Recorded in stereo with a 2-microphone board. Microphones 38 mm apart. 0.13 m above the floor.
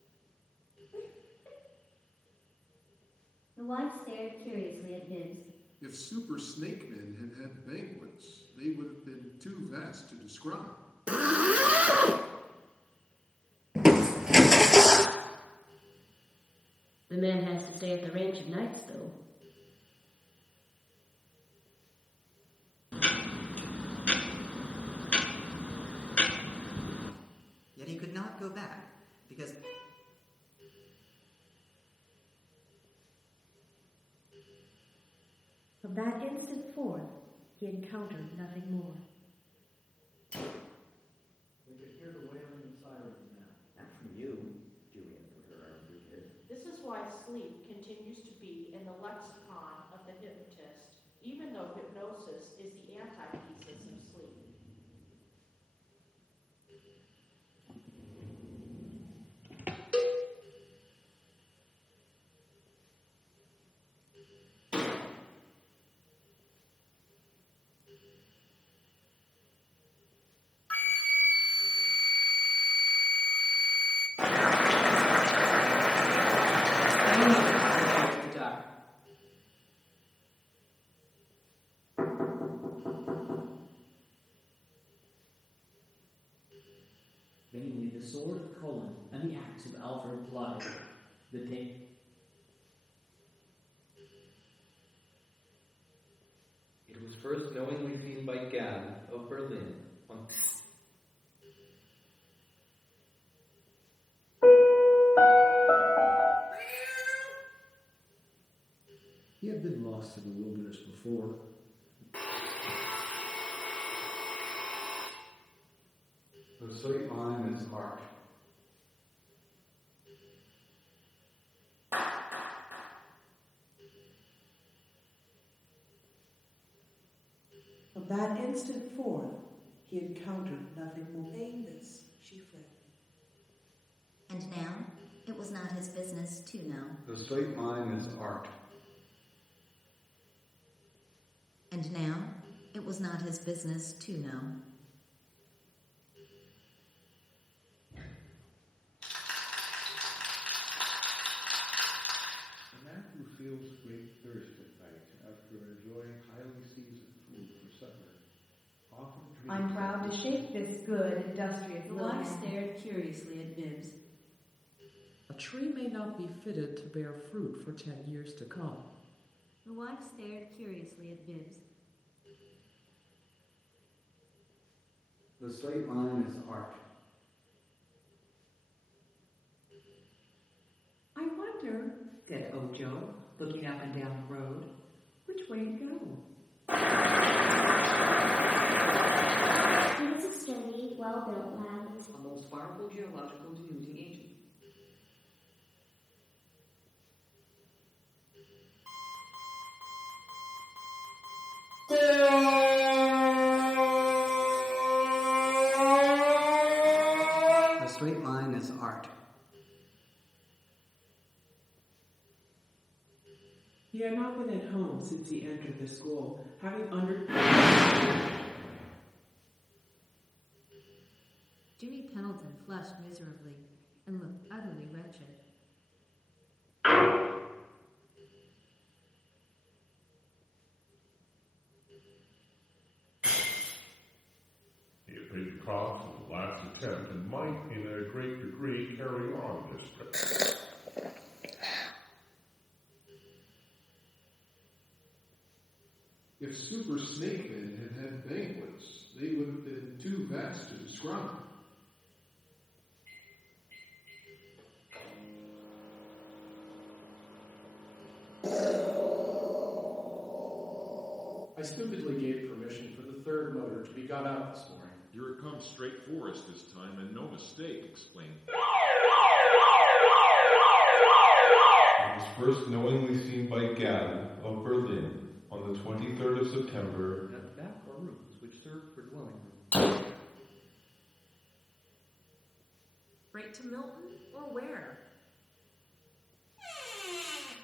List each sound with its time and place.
0.9 s laughter: 70° left (ahead or behind), 4 m
3.6 s a woman speaking: 50° left (ahead or behind), 6 m
5.8 s a man speaking: 5° right (ahead or behind), 1.6 m
11.1 s a zipper: 40° right (ahead or behind), 0.6 m
13.8 s crushing: 20° right (ahead or behind), 0.7 m
17.1 s a woman speaking: 35° right (ahead or behind), 1.6 m
22.9 s ticking: 35° left (ahead or behind), 0.7 m
27.8 s a man speaking: 10° right (ahead or behind), 1.4 m
29.6 s a violin: 20° left (ahead or behind), 4.5 m
35.8 s a woman speaking: 45° right (ahead or behind), 1.8 m
40.3 s a gunshot: 35° left (ahead or behind), 1.3 m
41.6 s a man speaking: 10° right (ahead or behind), 5.5 m
43.8 s a man speaking: 60° left (ahead or behind), 3 m
46.5 s a woman speaking: 30° left (ahead or behind), 4 m
53.3 s a drawer: 40° right (ahead or behind), 0.9 m
59.9 s a cowbell: 30° right (ahead or behind), 1.5 m
64.7 s a door slam: 30° right (ahead or behind), 3 m
70.7 s a flute: 35° left (ahead or behind), 0.5 m
74.2 s boiling: 20° right (ahead or behind), 2.5 m
77.1 s a woman speaking: 15° right (ahead or behind), 1.6 m
82.0 s knocking: 5° left (ahead or behind), 3.5 m
87.5 s a man speaking: 20° left (ahead or behind), 1.9 m
90.6 s a cough: 20° right (ahead or behind), 2.5 m
96.9 s a man speaking: 40° right (ahead or behind), 3 m
100.3 s cutlery clinking: 50° left (ahead or behind), 1.1 m
104.4 s a piano: 40° left (ahead or behind), 1.6 m
106.5 s a cat meowing: 20° left (ahead or behind), 1.1 m
109.4 s a man speaking: 5° left (ahead or behind), 1.3 m
112.1 s a blender: 35° left (ahead or behind), 1.5 m
116.6 s a man speaking: 30° left (ahead or behind), 5 m
121.9 s a clap: 70° right (ahead or behind), 3 m
128.0 s a woman speaking: 10° right (ahead or behind), 3 m
131.3 s a woman speaking: 10° left (ahead or behind), 3 m
134.3 s a woman speaking: 15° left (ahead or behind), 1.6 m
137.1 s a man speaking: 35° right (ahead or behind), 2.5 m
141.7 s a woman speaking: 15° left (ahead or behind), 1.2 m
147.9 s ticking: 30° left (ahead or behind), 3.5 m
152.7 s a man speaking: 30° right (ahead or behind), 3 m
159.5 s a woman speaking: 35° left (ahead or behind), 3 m
161.9 s a woman speaking: 5° left (ahead or behind), 3.5 m
165.3 s a woman speaking: 10° right (ahead or behind), 1.2 m
169.7 s a woman speaking: 15° left (ahead or behind), 1.2 m
175.4 s a man speaking: 10° left (ahead or behind), 3 m
181.2 s a woman speaking: 45° left (ahead or behind), 2.5 m
186.7 s boiling: 65° right (ahead or behind), 3 m
190.0 s a woman speaking: 40° right (ahead or behind), 2.5 m
192.1 s a man speaking: 30° left (ahead or behind), 3.5 m
198.9 s an alarm clock: 40° right (ahead or behind), 3 m
201.9 s a shout: 10° left (ahead or behind), 5.5 m
207.8 s a man speaking: 15° right (ahead or behind), 1.1 m
213.9 s a woman speaking: 25° right (ahead or behind), 2 m
217.3 s a whoosh: 5° left (ahead or behind), 2.5 m
221.8 s a woman speaking: 15° right (ahead or behind), 1.2 m
226.8 s a clunk: 5° right (ahead or behind), 1.2 m
233.2 s breaking glass: 30° right (ahead or behind), 3 m
235.1 s a man speaking: 60° left (ahead or behind), 3.5 m
240.1 s a gasp: 15° right (ahead or behind), 0.5 m
246.4 s a man speaking: 30° right (ahead or behind), 3.5 m
253.1 s a microwave: 55° left (ahead or behind), 4 m
258.4 s an explosion: 20° right (ahead or behind), 0.8 m
261.6 s a man speaking: centre (ahead or behind), 5 m
265.1 s a man speaking: 30° left (ahead or behind), 1.2 m
268.5 s an alarm: 35° left (ahead or behind), 4 m
272.0 s a man speaking: 25° right (ahead or behind), 4.5 m
277.3 s a man speaking: 45° right (ahead or behind), 1.8 m
279.7 s a gunshot: 35° left (ahead or behind), 0.7 m
283.3 s a woman speaking: 5° left (ahead or behind), 1.2 m
286.6 s a squeak: 15° left (ahead or behind), 1.5 m